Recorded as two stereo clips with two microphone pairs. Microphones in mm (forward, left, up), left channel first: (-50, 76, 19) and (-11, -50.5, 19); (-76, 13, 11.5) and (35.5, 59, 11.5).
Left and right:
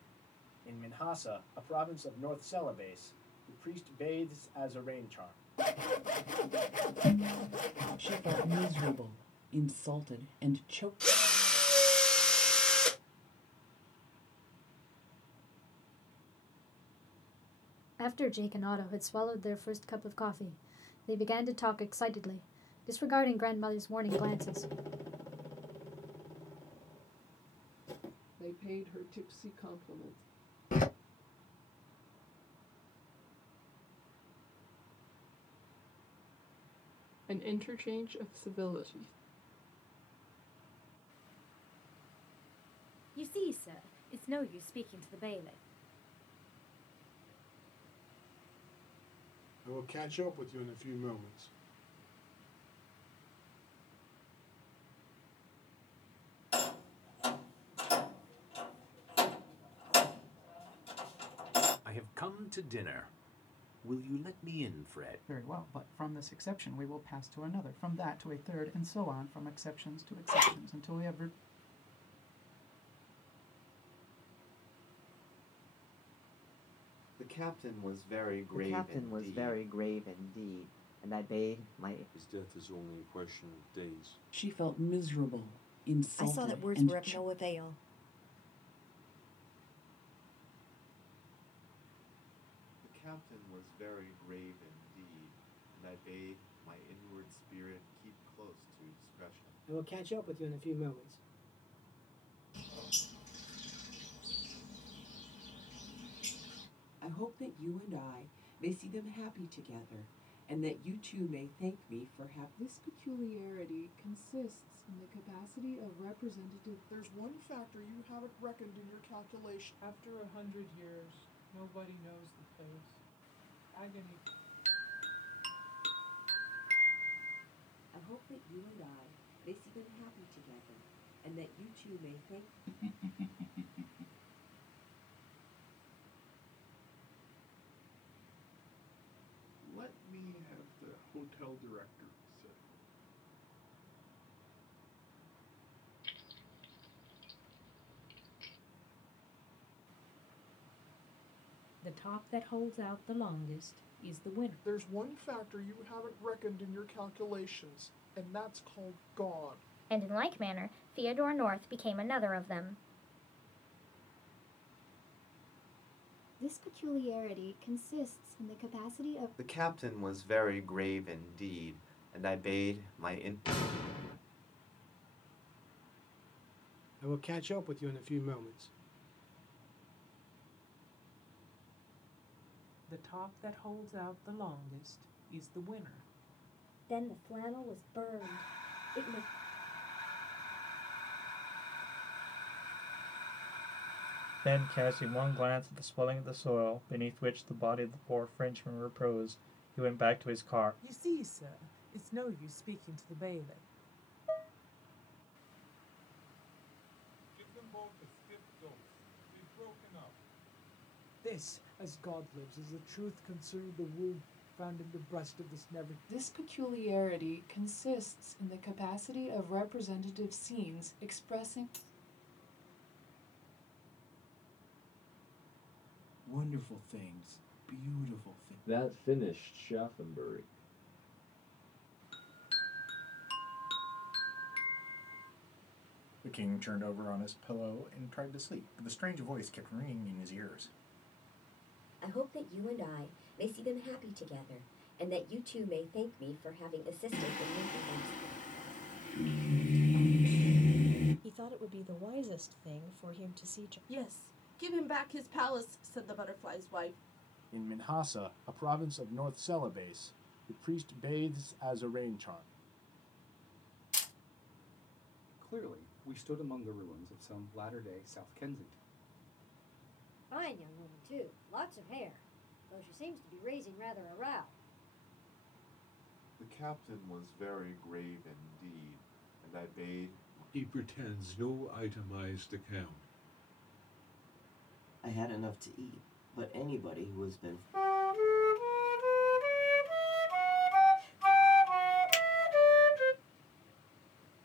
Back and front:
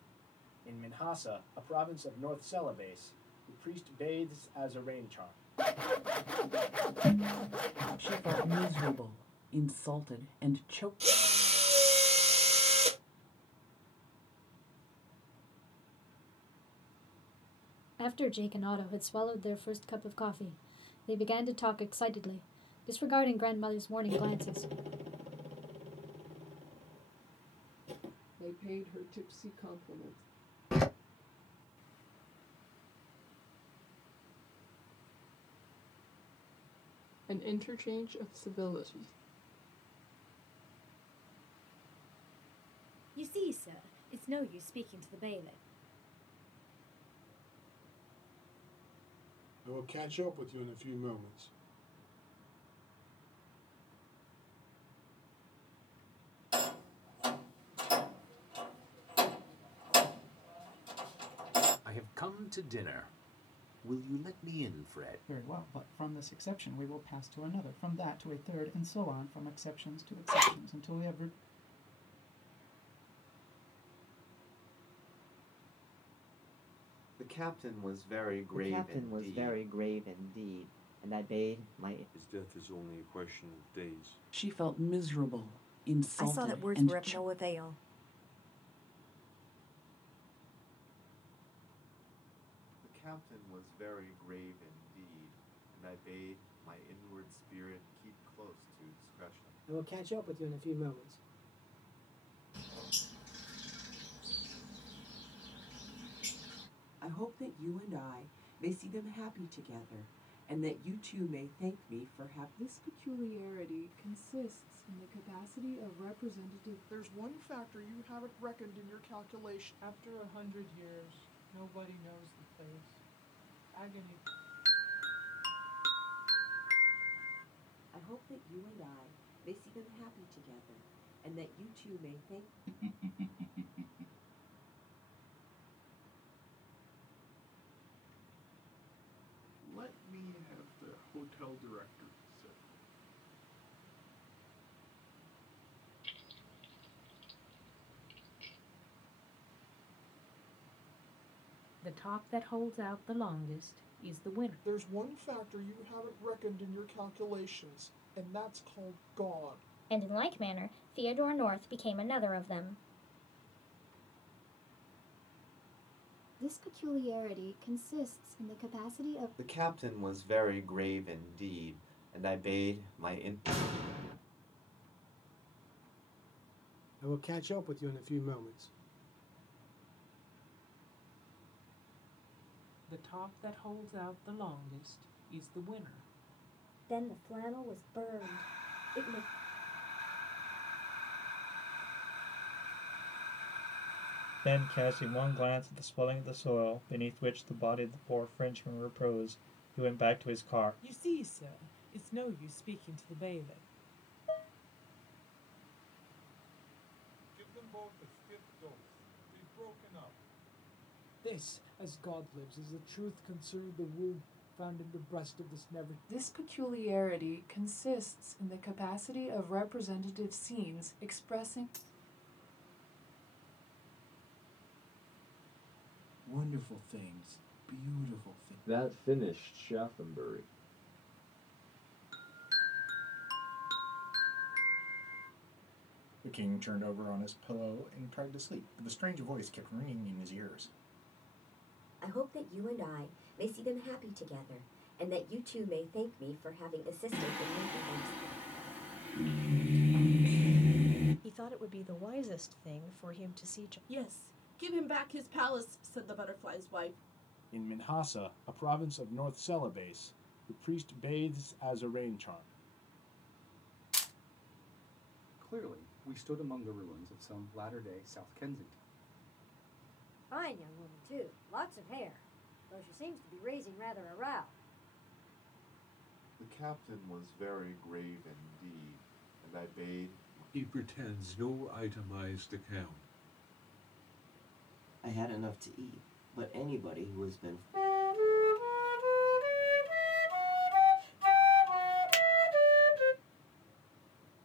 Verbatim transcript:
In Minhasa, a province of North Celebes, the priest bathes as a rain charm. She felt miserable, insulted, and choked. After Jake and Otto had swallowed their first cup of coffee, they began to talk excitedly, disregarding grandmother's warning glances. They paid her tipsy compliments. An interchange of civility. You see, sir, it's no use speaking to the bailiff. I will catch up with you in a few moments. I have come to dinner. Will you let me in, Fred? Very well, but from this exception we will pass to another, from that to a third, and so on, from exceptions to exceptions, until we have... Re- the captain was very grave The captain indeed. was very grave indeed, and I bade my... His death is only a question of days. She felt miserable, insulted, I saw that words were of ch- no avail. The captain was very grave indeed, and I bade my inward spirit keep close to discretion. I will catch up with you in a few moments. I hope that you and I may see them happy together, and that you too may thank me for having... This peculiarity consists in the capacity of representative... There's one factor you haven't reckoned in your calculation. After a hundred years, nobody knows the face. Agony. I hope that you and I may see them happy together, and that you too may thank... Let me have the hotel director sit. The top that holds out the longest is the winner. There's one factor you haven't reckoned in your calculations, and that's called God. And in like manner, Theodore North became another of them. This peculiarity consists in the capacity of... The captain was very grave indeed, and I bade my... In- I will catch up with you in a few moments. The top that holds out the longest is the winner. Then the flannel was burned. It was... Then, casting one glance at the swelling of the soil, beneath which the body of the poor Frenchman reposed, he went back to his car. You see, sir, it's no use speaking to the bailiff. Give them both a stiff dose. Be broken up. This, as God lives, is the truth concerning the wound found in the breast of this never... This peculiarity consists in the capacity of representative scenes expressing... Wonderful things, beautiful things. That finished Shaftenbury. The king turned over on his pillow and tried to sleep, but the strange voice kept ringing in his ears. I hope that you and I may see them happy together, and that you too may thank me for having assisted in making them. He thought it would be the wisest thing for him to see... Ch- yes. Give him back his palace, said the butterfly's wife. In Minhasa, a province of North Celebes, the priest bathes as a rain charm. Clearly, we stood among the ruins of some latter-day South Kensington. Fine young woman, too. Lots of hair, though she seems to be raising rather a row. The captain was very grave indeed, and I bade... He pretends no itemized account. I had enough to eat, but anybody who has been...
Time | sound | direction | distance
0.7 | a man speaking | 65° left | 2.5 m
5.6 | scissors | 120° left | 0.7 m
8.0 | a woman speaking | 50° right | 0.6 m
11.0 | a drill | 30° left | 0.5 m
18.0 | a woman speaking | 170° left | 0.7 m
24.1 | cutlery clinking | 45° left | 0.9 m
28.4 | a woman speaking | 40° left | 1.5 m
30.7 | a door slam | 115° left | 1.2 m
37.3 | a woman speaking | 145° right | 0.6 m
43.2 | a woman speaking | 30° left | 0.8 m
49.6 | a man speaking | 50° left | 1.4 m
56.5 | a rattle | 65° left | 1.9 m
61.9 | a man speaking | 10° right | 0.8 m
65.3 | a man speaking | straight behind | 1.2 m
70.3 | a zipper | 110° left | 1.5 m
77.2 | a man speaking | 105° left | 1.3 m
78.5 | a man speaking | 50° left | 0.5 m
82.1 | a man speaking | 135° left | 0.8 m
84.3 | a woman speaking | 115° left | 1.0 m
86.2 | a woman speaking | 95° left | 0.7 m
92.8 | a man speaking | 95° left | 2 m
99.7 | a man speaking | 85° left | 1.8 m
102.5 | a bird | 95° left | 2.5 m
107.0 | a woman speaking | 90° left | 3 m
112.6 | a woman speaking | 100° left | 2.5 m
116.9 | a woman speaking | 105° left | 1.2 m
119.8 | a woman speaking | 60° left | 2.5 m
124.3 | a chime | 40° right | 0.8 m
127.9 | a woman speaking | 115° left | 1.1 m
132.7 | laughter | 50° left | 2.0 m
139.6 | a man speaking | 100° left | 2 m
146.0 | keys jangling | 170° left | 1.1 m
151.8 | a woman speaking | 100° left | 1.0 m
154.7 | a woman speaking | 30° left | 1.1 m
159.9 | a woman speaking | 155° right | 0.6 m
166.4 | a woman speaking | 80° left | 1.5 m
169.4 | a man speaking | 25° left | 1.1 m
173.4 | an explosion | 55° left | 1.7 m
177.0 | a man speaking | 175° right | 0.7 m
182.9 | a woman speaking | 10° right | 1.0 m
186.9 | a woman speaking | 85° left | 2.5 m
188.2 | breathing | 55° left | 3 m
194.4 | a man speaking | 150° right | 0.6 m
200.8 | a woman speaking | 140° right | 0.5 m
204.3 | dishes clattering | straight behind | 1.0 m
207.3 | a man speaking | 80° left | 2.5 m
211.2 | a man speaking | 165° left | 0.7 m
216.1 | a woman speaking | 130° left | 1.3 m
221.7 | a dropped coin | 85° left | 1.2 m
226.3 | a man speaking | 65° left | 1.4 m
228.7 | a man speaking | 85° left | 0.8 m
232.1 | a chime | 80° left | 0.7 m
236.2 | a man speaking | 35° left | 1.5 m
242.0 | a woman speaking | 95° left | 2.5 m
247.1 | singing | 100° left | 1.2 m
251.2 | a woman speaking | 75° right | 0.6 m
253.9 | a woman speaking | 45° left | 1.7 m
257.5 | a man speaking | 130° right | 0.6 m
263.9 | a camera shutter | 115° left | 1.4 m
265.4 | a man speaking | 85° left | 2.0 m
270.3 | a woman speaking | 130° left | 1.1 m
276.4 | a man speaking | 65° left | 2 m
280.5 | a man speaking | 95° left | 2.5 m
285.0 | a man speaking | 55° left | 3 m
287.7 | a flute | 20° left | 1.3 m
292.1 | a finger snap | 130° left | 1.2 m